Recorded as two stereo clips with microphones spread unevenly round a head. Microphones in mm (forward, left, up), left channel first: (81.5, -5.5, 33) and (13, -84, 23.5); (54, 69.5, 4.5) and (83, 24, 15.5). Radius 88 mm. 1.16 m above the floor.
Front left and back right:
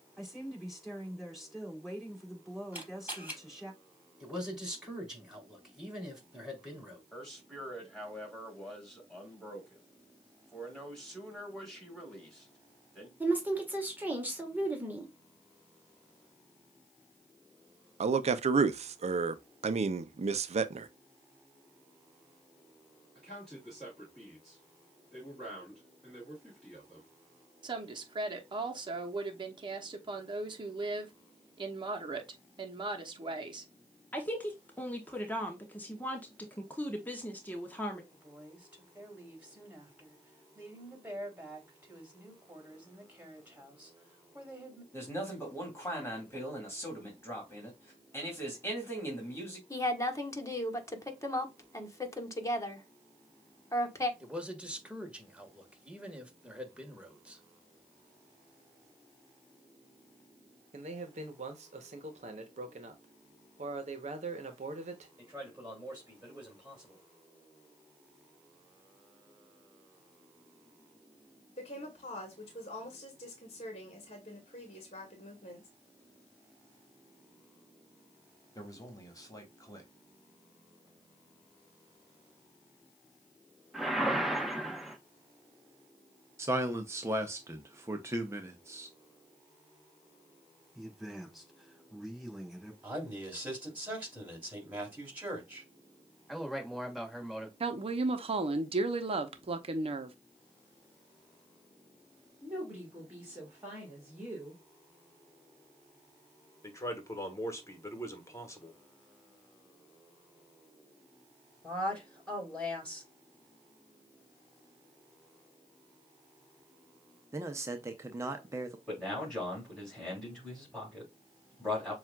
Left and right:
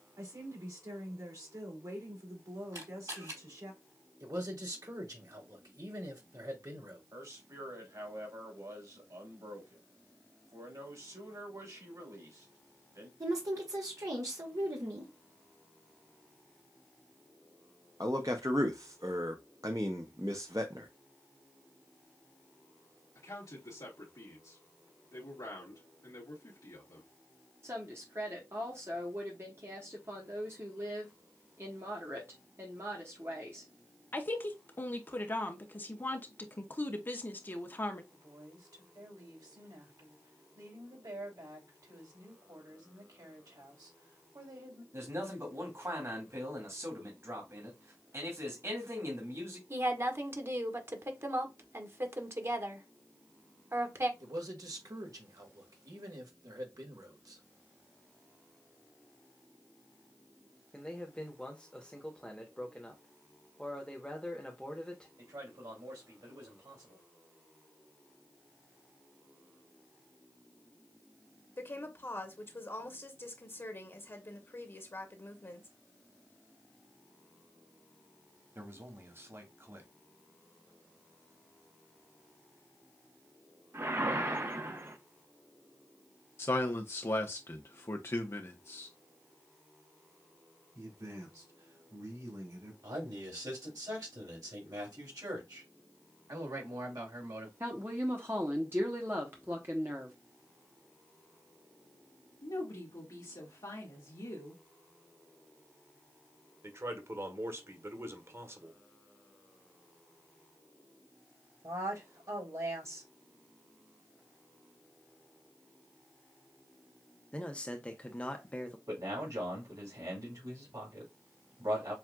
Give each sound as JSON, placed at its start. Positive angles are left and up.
{"t": 0.2, "sound": "a woman speaking", "azimuth_deg": -45, "distance_m": 3.0}
{"t": 2.7, "sound": "a camera shutter", "azimuth_deg": -60, "distance_m": 4.5}
{"t": 4.2, "sound": "a man speaking", "azimuth_deg": -50, "distance_m": 3.5}
{"t": 7.1, "sound": "a man speaking", "azimuth_deg": -35, "distance_m": 3.5}
{"t": 13.2, "sound": "a woman speaking", "azimuth_deg": -60, "distance_m": 1.3}
{"t": 18.0, "sound": "a man speaking", "azimuth_deg": -120, "distance_m": 0.5}
{"t": 23.1, "sound": "a man speaking", "azimuth_deg": 140, "distance_m": 2.0}
{"t": 27.6, "sound": "a woman speaking", "azimuth_deg": -110, "distance_m": 0.9}
{"t": 34.1, "sound": "a woman speaking", "azimuth_deg": 125, "distance_m": 0.7}
{"t": 38.1, "sound": "a woman speaking", "azimuth_deg": -55, "distance_m": 3.0}
{"t": 44.9, "sound": "a man speaking", "azimuth_deg": -20, "distance_m": 1.9}
{"t": 49.7, "sound": "a woman speaking", "azimuth_deg": -15, "distance_m": 1.3}
{"t": 54.2, "sound": "a man speaking", "azimuth_deg": -55, "distance_m": 1.4}
{"t": 60.7, "sound": "a man speaking", "azimuth_deg": -155, "distance_m": 0.9}
{"t": 65.2, "sound": "a man speaking", "azimuth_deg": -55, "distance_m": 2.5}
{"t": 71.6, "sound": "a woman speaking", "azimuth_deg": 90, "distance_m": 1.2}
{"t": 78.5, "sound": "a man speaking", "azimuth_deg": -10, "distance_m": 1.6}
{"t": 83.7, "sound": "a whoosh", "azimuth_deg": -40, "distance_m": 0.8}
{"t": 86.4, "sound": "a man speaking", "azimuth_deg": 165, "distance_m": 0.5}
{"t": 90.8, "sound": "a man speaking", "azimuth_deg": -45, "distance_m": 3.5}
{"t": 92.8, "sound": "a man speaking", "azimuth_deg": -55, "distance_m": 3.0}
{"t": 96.3, "sound": "a man speaking", "azimuth_deg": -45, "distance_m": 1.7}
{"t": 97.6, "sound": "a woman speaking", "azimuth_deg": -130, "distance_m": 0.8}
{"t": 102.4, "sound": "a woman speaking", "azimuth_deg": 150, "distance_m": 1.9}
{"t": 106.6, "sound": "a man speaking", "azimuth_deg": -15, "distance_m": 1.4}
{"t": 111.6, "sound": "a woman speaking", "azimuth_deg": -30, "distance_m": 4.0}
{"t": 117.3, "sound": "a man speaking", "azimuth_deg": 175, "distance_m": 0.6}
{"t": 118.9, "sound": "a man speaking", "azimuth_deg": -35, "distance_m": 3.0}